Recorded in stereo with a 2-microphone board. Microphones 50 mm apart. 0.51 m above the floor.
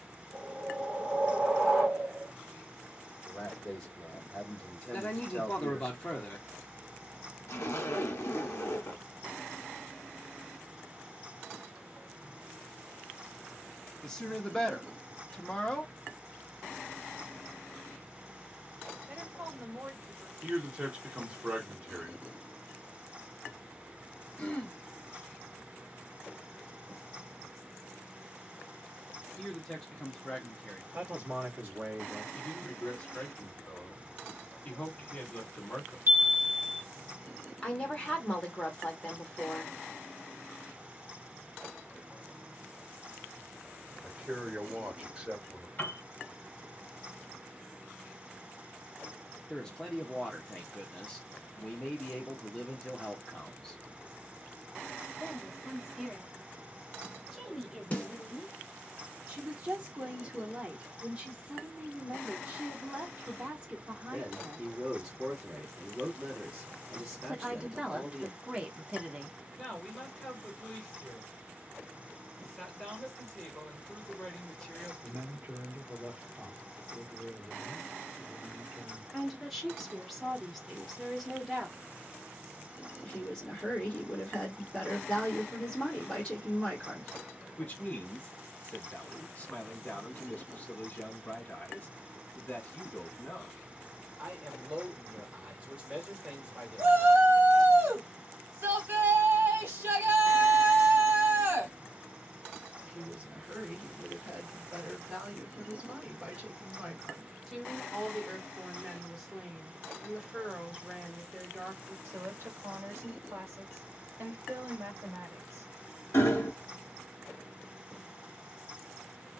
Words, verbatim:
That ghost plant hadn't intended. Then I needn't bother about further. The sooner the better. Tomorrow? Better call the morgue. Here the text becomes fragmentary. Here the text becomes fragmentary. That was Monica's way. But he didn't regret striking the fellow. He hoped he had left a mark up. I never had mullet grubs like them before. I carry a watch exceptionally. There is plenty of water, thank goodness. We may be able to live until help comes. Then with some spirit. Jamie isn't really. She was just going to alight when she suddenly remembered she had left her basket behind then, her. Then he rose forthright and wrote letters and dispatched them to all the... But I developed with great rapidity. Now, we must have the police here. He sat down at the table and threw the writing materials. The men turned to the left pocket. And that Shakespeare saw these things, there is no doubt. If he was in a hurry, he would have had better value for his money by taking my card. Which means, said Sally, smiling down into Miss Priscilla's young bright eyes, that you both know. I am low in your eyes, which measure things by their... Woo! Selfie! Sugar! If he was in a hurry, he would have had better value for his money by taking my card. Soon all the earthborn men were slain, and the furrows ran with their dark... Philip took honors in the classics, and Phil in mathematics.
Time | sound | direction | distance
0.3 | a whoosh | 25° right (ahead or behind) | 1.6 m
3.3 | a man speaking | 10° left (ahead or behind) | 1.5 m
4.9 | a man speaking | 30° left (ahead or behind) | 0.8 m
7.5 | a zipper | 65° left (ahead or behind) | 0.7 m
14.0 | a woman speaking | 15° left (ahead or behind) | 0.6 m
19.1 | a woman speaking | 20° right (ahead or behind) | 1.8 m
20.4 | a man speaking | 25° right (ahead or behind) | 1.4 m
24.4 | throat clearing | 25° left (ahead or behind) | 1.4 m
29.4 | a man speaking | 10° left (ahead or behind) | 0.8 m
30.9 | a man speaking | 30° right (ahead or behind) | 1.0 m
32.3 | a man speaking | 30° left (ahead or behind) | 1.4 m
36.1 | a chime | 40° right (ahead or behind) | 0.5 m
37.6 | a woman speaking | 20° left (ahead or behind) | 1.3 m
44.0 | a man speaking | 20° right (ahead or behind) | 1.7 m
45.8 | a piano | 35° left (ahead or behind) | 1.5 m
49.5 | a man speaking | 15° left (ahead or behind) | 0.7 m
55.2 | a woman speaking | 5° right (ahead or behind) | 1.8 m
57.9 | a snare drum | 30° left (ahead or behind) | 1.8 m
59.3 | a woman speaking | 30° right (ahead or behind) | 0.9 m
64.1 | a man speaking | 10° right (ahead or behind) | 1.5 m
67.3 | a woman speaking | 20° right (ahead or behind) | 0.7 m
69.6 | a man speaking | 10° left (ahead or behind) | 1.5 m
75.0 | a man speaking | 30° right (ahead or behind) | 1.4 m
79.1 | a woman speaking | centre (ahead or behind) | 0.9 m
83.0 | a woman speaking | 15° left (ahead or behind) | 1.4 m
87.6 | a man speaking | 30° left (ahead or behind) | 1.5 m
94.2 | a man speaking | 20° right (ahead or behind) | 1.8 m
96.8 | a shout | 50° right (ahead or behind) | 1.4 m
102.8 | a woman speaking | 25° right (ahead or behind) | 1.9 m
107.5 | a woman speaking | 5° right (ahead or behind) | 1.4 m
112.0 | a woman speaking | 55° right (ahead or behind) | 1.2 m
116.1 | hammering | 60° left (ahead or behind) | 0.9 m